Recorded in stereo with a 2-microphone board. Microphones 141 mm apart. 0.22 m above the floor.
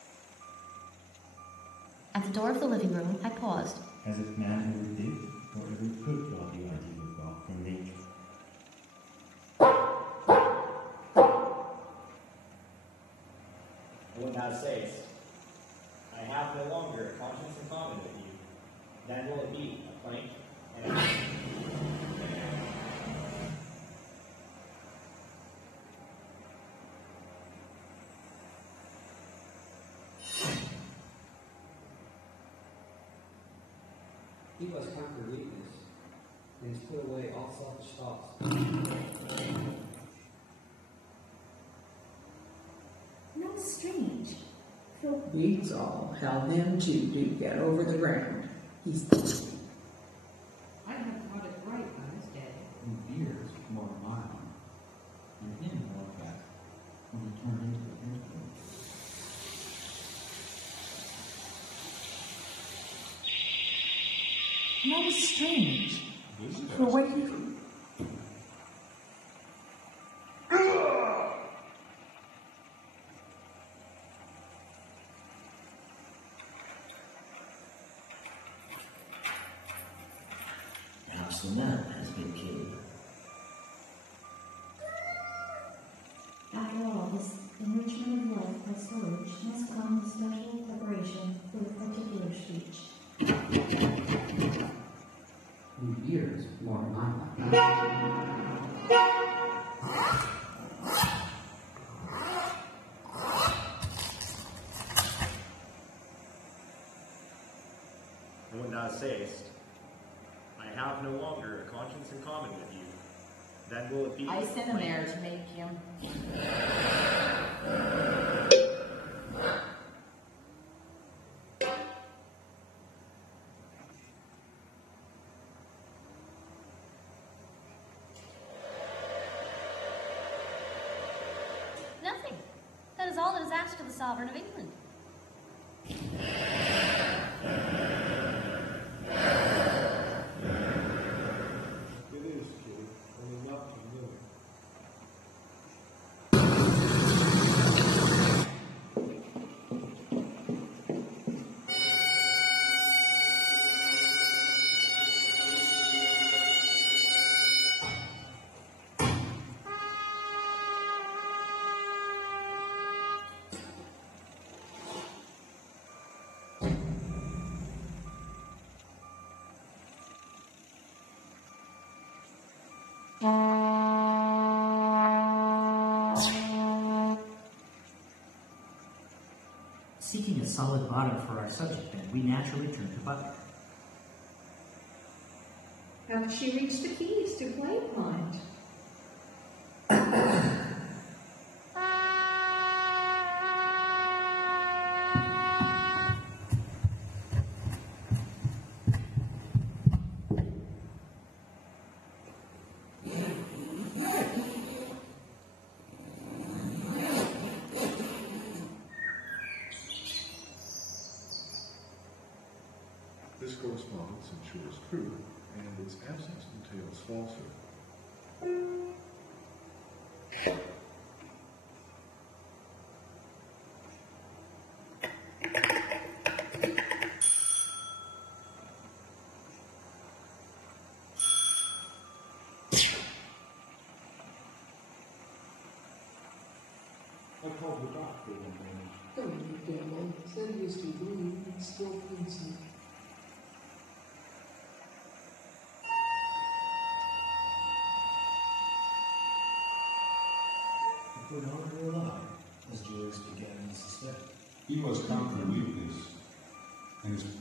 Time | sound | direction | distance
2.1 | a woman speaking | centre (ahead or behind) | 1.3 m
4.0 | a man speaking | 75° left (ahead or behind) | 4 m
9.6 | a dog barking | 30° left (ahead or behind) | 3 m
14.1 | a man speaking | 20° right (ahead or behind) | 6.5 m
20.8 | a sliding door | 20° left (ahead or behind) | 7 m
23.9 | whispering | 35° right (ahead or behind) | 6.5 m
30.2 | a thud | 15° left (ahead or behind) | 7 m
34.6 | a man speaking | 35° left (ahead or behind) | 4.5 m
38.4 | dripping | 35° left (ahead or behind) | 2 m
43.4 | a woman speaking | 70° left (ahead or behind) | 3 m
45.3 | a woman speaking | 25° right (ahead or behind) | 3 m
49.1 | writing | centre (ahead or behind) | 0.9 m
50.9 | a man speaking | 50° right (ahead or behind) | 2 m
52.8 | a man speaking | 55° left (ahead or behind) | 5.5 m
58.5 | a running tap | 5° right (ahead or behind) | 3.5 m
63.2 | laughter | 15° left (ahead or behind) | 6 m
64.8 | a woman speaking | 25° right (ahead or behind) | 1.1 m
66.3 | a man speaking | 50° left (ahead or behind) | 1.8 m
68.0 | a squeak | 50° right (ahead or behind) | 1.6 m
70.5 | a scream | 25° right (ahead or behind) | 1.3 m
76.4 | keys jangling | 55° left (ahead or behind) | 1.7 m
81.1 | a man speaking | 60° right (ahead or behind) | 3 m
84.8 | a cat meowing | 25° right (ahead or behind) | 4.5 m
86.5 | a woman speaking | 55° left (ahead or behind) | 3.5 m
93.2 | a rattle | 70° right (ahead or behind) | 1.0 m
95.8 | a man speaking | 30° right (ahead or behind) | 4 m
97.4 | a car horn | 80° right | 2.5 m
99.8 | a zipper | 20° left (ahead or behind) | 2 m
103.8 | sawing | 15° right (ahead or behind) | 1.2 m
108.5 | a man speaking | 5° left (ahead or behind) | 2.5 m
114.3 | a woman speaking | 10° left (ahead or behind) | 1.9 m
116.0 | breathing | 60° left (ahead or behind) | 4 m
118.5 | a cowbell | 60° left (ahead or behind) | 0.6 m
121.6 | a snare drum | 65° right (ahead or behind) | 3.5 m
128.2 | a hair dryer | 25° right (ahead or behind) | 7 m
132.0 | a woman speaking | centre (ahead or behind) | 1.1 m
135.8 | breathing | 50° right (ahead or behind) | 1.8 m
142.1 | a man speaking | 65° right (ahead or behind) | 3 m
146.3 | boiling | 30° left (ahead or behind) | 0.5 m
148.6 | running footsteps | 25° right (ahead or behind) | 2.5 m
151.7 | a violin | 20° left (ahead or behind) | 3.5 m
157.8 | an alarm clock | 15° left (ahead or behind) | 7.5 m
159.7 | a trumpet | 25° right (ahead or behind) | 1.2 m
163.3 | crushing | 20° right (ahead or behind) | 6.5 m
166.6 | an explosion | 25° right (ahead or behind) | 5.5 m
173.2 | a trumpet | 50° left (ahead or behind) | 0.6 m
176.2 | a gunshot | 30° left (ahead or behind) | 1.3 m
180.0 | a man speaking | 15° left (ahead or behind) | 2.5 m
186.1 | a woman speaking | 60° right (ahead or behind) | 3.5 m
189.9 | throat clearing | 45° right (ahead or behind) | 4.5 m
191.8 | a trumpet | 30° right (ahead or behind) | 0.6 m
195.2 | a cupboard door | 15° right (ahead or behind) | 1.0 m
202.3 | a zipper | 45° right (ahead or behind) | 2 m
208.9 | a bird | 10° left (ahead or behind) | 2 m
213.4 | a man speaking | 5° left (ahead or behind) | 3.5 m
218.4 | a piano | 20° right (ahead or behind) | 6.5 m
220.3 | a thud | 75° left (ahead or behind) | 1.7 m
225.0 | typing on a keyboard | 15° left (ahead or behind) | 0.8 m
227.2 | a bell | 5° right (ahead or behind) | 3.5 m
232.7 | a gunshot | 60° right (ahead or behind) | 1.0 m
237.4 | a man speaking | 35° left (ahead or behind) | 2.5 m
239.1 | a woman speaking | 25° left (ahead or behind) | 7 m
245.8 | a flute | 55° right (ahead or behind) | 3 m
251.2 | a man speaking | 45° right (ahead or behind) | 5 m
254.7 | a man speaking | 20° right (ahead or behind) | 5 m